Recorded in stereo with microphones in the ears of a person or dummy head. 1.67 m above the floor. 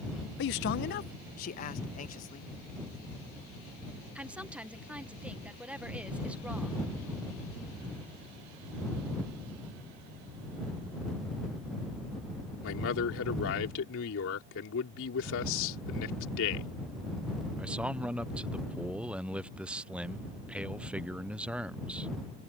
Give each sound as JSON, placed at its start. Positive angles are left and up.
{"t": 0.4, "sound": "a man speaking", "side_deg": 60}
{"t": 4.2, "sound": "a woman speaking", "side_deg": -5}
{"t": 12.6, "sound": "a man speaking", "side_deg": 75}
{"t": 17.6, "sound": "a man speaking", "side_deg": -5}